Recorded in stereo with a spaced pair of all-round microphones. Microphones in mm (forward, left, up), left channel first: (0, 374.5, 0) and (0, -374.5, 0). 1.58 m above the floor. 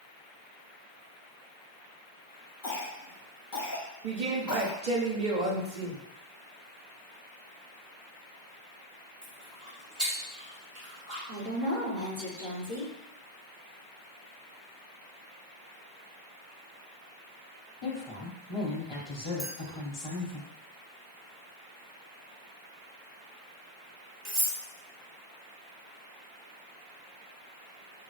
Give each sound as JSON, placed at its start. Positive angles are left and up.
{"t": 2.6, "sound": "a cough", "side_deg": 25, "distance_m": 0.7}
{"t": 4.0, "sound": "a man speaking", "side_deg": -70, "distance_m": 1.3}
{"t": 9.2, "sound": "chewing", "side_deg": -55, "distance_m": 2.5}
{"t": 11.3, "sound": "a woman speaking", "side_deg": -75, "distance_m": 1.4}
{"t": 17.8, "sound": "a woman speaking", "side_deg": 40, "distance_m": 1.6}
{"t": 19.4, "sound": "a clink", "side_deg": -25, "distance_m": 1.2}
{"t": 24.2, "sound": "cutlery clinking", "side_deg": -50, "distance_m": 1.5}